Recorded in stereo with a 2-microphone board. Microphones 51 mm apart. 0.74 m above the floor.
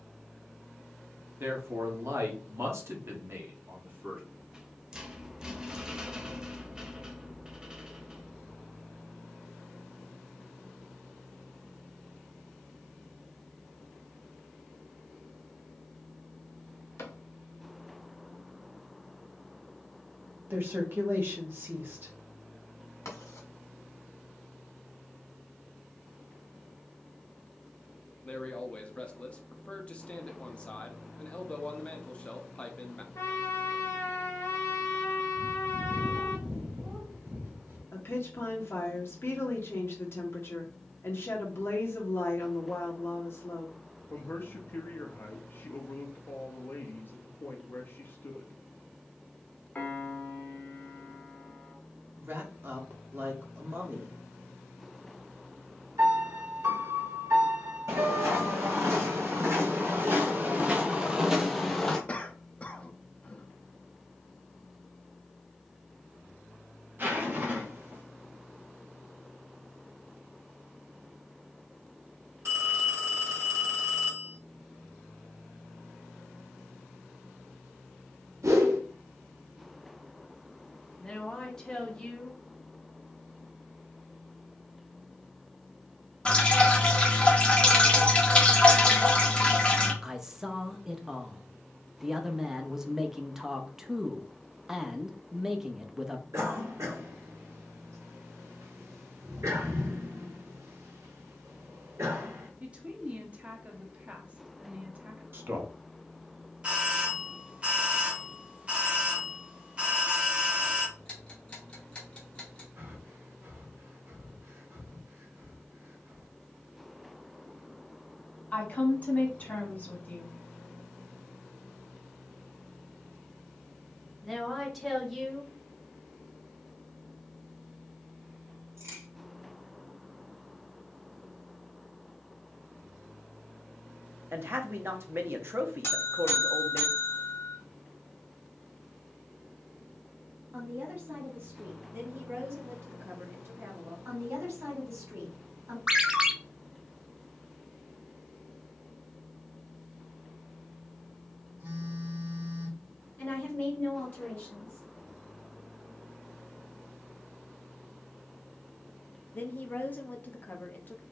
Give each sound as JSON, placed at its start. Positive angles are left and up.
{"t": 1.4, "sound": "a man speaking", "side_deg": -50, "distance_m": 1.2}
{"t": 4.3, "sound": "a rattle", "side_deg": -15, "distance_m": 0.6}
{"t": 17.0, "sound": "a cupboard door", "side_deg": 60, "distance_m": 0.9}
{"t": 20.5, "sound": "a woman speaking", "side_deg": -45, "distance_m": 1.3}
{"t": 23.1, "sound": "writing", "side_deg": 75, "distance_m": 1.6}
{"t": 28.2, "sound": "a man speaking", "side_deg": 25, "distance_m": 0.8}
{"t": 33.1, "sound": "a trumpet", "side_deg": 65, "distance_m": 1.7}
{"t": 35.4, "sound": "a bird", "side_deg": -45, "distance_m": 2.0}
{"t": 37.9, "sound": "a woman speaking", "side_deg": 55, "distance_m": 1.5}
{"t": 44.1, "sound": "a man speaking", "side_deg": 50, "distance_m": 0.8}
{"t": 49.8, "sound": "a piano", "side_deg": 35, "distance_m": 1.2}
{"t": 52.2, "sound": "a woman speaking", "side_deg": -50, "distance_m": 1.4}
{"t": 56.0, "sound": "a piano", "side_deg": -85, "distance_m": 1.5}
{"t": 57.9, "sound": "footsteps", "side_deg": -70, "distance_m": 2.5}
{"t": 62.1, "sound": "a cough", "side_deg": 25, "distance_m": 0.7}
{"t": 67.0, "sound": "a zipper", "side_deg": -40, "distance_m": 1.2}
{"t": 72.5, "sound": "a phone ringing", "side_deg": -75, "distance_m": 2.0}
{"t": 78.4, "sound": "a whoosh", "side_deg": -80, "distance_m": 1.0}
{"t": 81.0, "sound": "a woman speaking", "side_deg": 15, "distance_m": 1.1}
{"t": 86.2, "sound": "dripping", "side_deg": 25, "distance_m": 1.2}
{"t": 90.0, "sound": "a man speaking", "side_deg": -10, "distance_m": 0.6}
{"t": 96.3, "sound": "a cough", "side_deg": -70, "distance_m": 1.8}
{"t": 102.6, "sound": "a woman speaking", "side_deg": -25, "distance_m": 1.0}
{"t": 105.3, "sound": "a man speaking", "side_deg": -45, "distance_m": 1.2}
{"t": 106.6, "sound": "a doorbell", "side_deg": -20, "distance_m": 1.1}
{"t": 111.0, "sound": "ticking", "side_deg": 20, "distance_m": 2.0}
{"t": 112.8, "sound": "breathing", "side_deg": -50, "distance_m": 1.6}
{"t": 118.5, "sound": "a woman speaking", "side_deg": 35, "distance_m": 2.0}
{"t": 124.2, "sound": "a woman speaking", "side_deg": 0, "distance_m": 1.2}
{"t": 128.8, "sound": "a crack", "side_deg": -60, "distance_m": 2.5}
{"t": 134.3, "sound": "a man speaking", "side_deg": -50, "distance_m": 0.8}
{"t": 135.8, "sound": "a buzzer", "side_deg": 55, "distance_m": 1.7}
{"t": 140.5, "sound": "a woman speaking", "side_deg": -40, "distance_m": 0.8}
{"t": 141.9, "sound": "a woman speaking", "side_deg": -50, "distance_m": 1.7}
{"t": 144.1, "sound": "a woman speaking", "side_deg": -70, "distance_m": 2.5}
{"t": 145.9, "sound": "a ringtone", "side_deg": -15, "distance_m": 0.6}
{"t": 151.6, "sound": "a phone buzzing", "side_deg": -50, "distance_m": 1.8}
{"t": 153.2, "sound": "a woman speaking", "side_deg": 40, "distance_m": 1.6}
{"t": 159.3, "sound": "a woman speaking", "side_deg": 40, "distance_m": 0.8}